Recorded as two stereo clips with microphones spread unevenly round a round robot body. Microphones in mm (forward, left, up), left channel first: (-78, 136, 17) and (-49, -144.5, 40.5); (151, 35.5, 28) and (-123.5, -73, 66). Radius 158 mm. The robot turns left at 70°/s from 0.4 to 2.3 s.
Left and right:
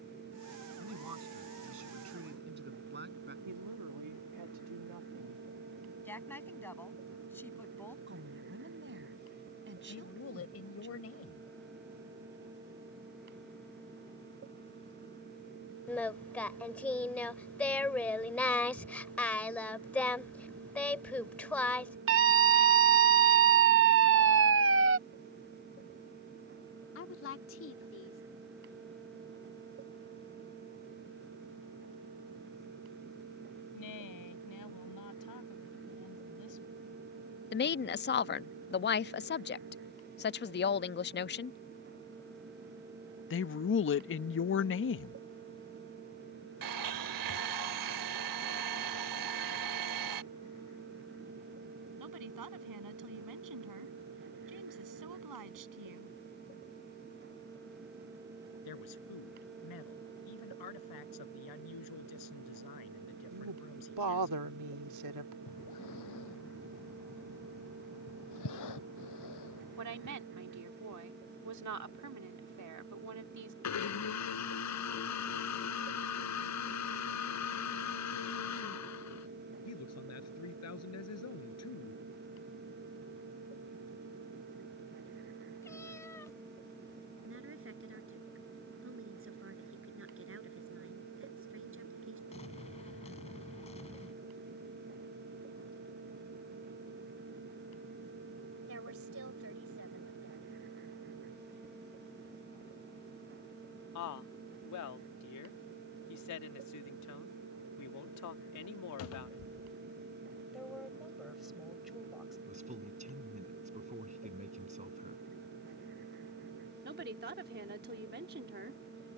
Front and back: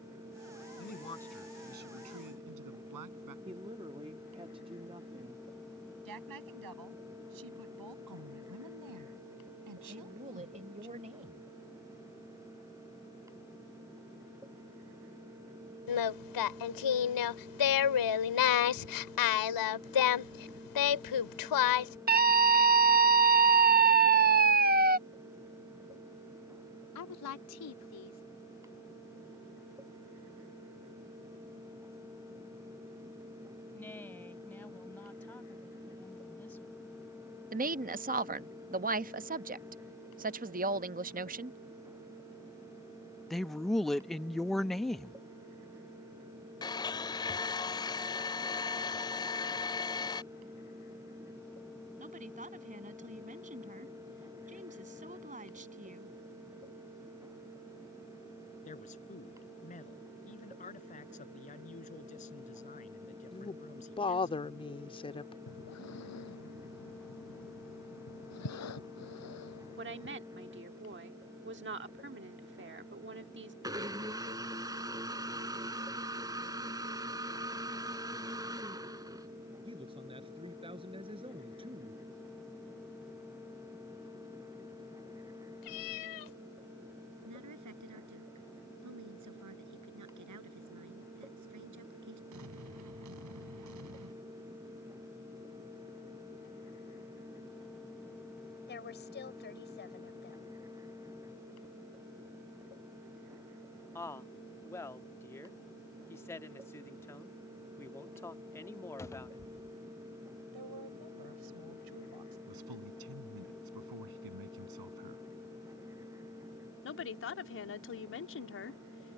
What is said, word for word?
Many monsters have retreated into the black back. He literally had to do nothing. Jackknifing devil, she put both only women there, and she'll rule it in your name. Luca and Tino, they're really nice. I love them. They poop twice. I would like tea, please. Nay, now will not time. This one. The maiden a sovereign, the wife a subject. Such was the old English notion. They rule it in your name. Nobody thought of Hannah till you mentioned her. James is so obliged to you. There was food, metal, even artifacts of the unusual distant design in the different you rooms. You bother me, said a. What I meant, my dear boy, was not a permanent affair, but one of these. He looks on that three thousand as his own, too. The matter affected our Duke, only insofar that he could not get out of his mind that strange application. There were still thirty-seven of them. Ah, well, dear, he said in a soothing tone, we won't talk any more about it. There were a number of small toolboxes. It was fully ten minutes before he could make himself heard. Nobody thought of Hannah till you mentioned her.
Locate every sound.
0.8 s a man speaking: 30° right; by 3.4 s 135° right
3.5 s a woman speaking: 85° right
6.0 s a woman speaking: straight behind
8.1 s a woman speaking: 130° right
9.9 s a man speaking: 135° left
15.9 s singing: 10° left
22.1 s a scream: 105° right
26.9 s a woman speaking: 50° left
33.7 s a woman speaking: 105° left
37.5 s a woman speaking: 140° left
43.3 s a man speaking: 105° left
46.6 s a blender: 55° right
52.0 s a woman speaking: 95° right
58.6 s a man speaking: 90° left
63.3 s a woman speaking: 50° right
65.5 s breathing: 60° left
69.8 s a woman speaking: 105° right
73.6 s a blender: 125° left
79.7 s a man speaking: 130° left
85.6 s a cat meowing: 15° left
87.2 s a woman speaking: 130° right
92.3 s an explosion: 165° left
98.7 s a woman speaking: 35° right
104.0 s a woman speaking: 100° left
109.0 s a cupboard door: 95° left
110.5 s a woman speaking: 175° right
112.5 s a man speaking: 150° right
116.8 s a woman speaking: 25° right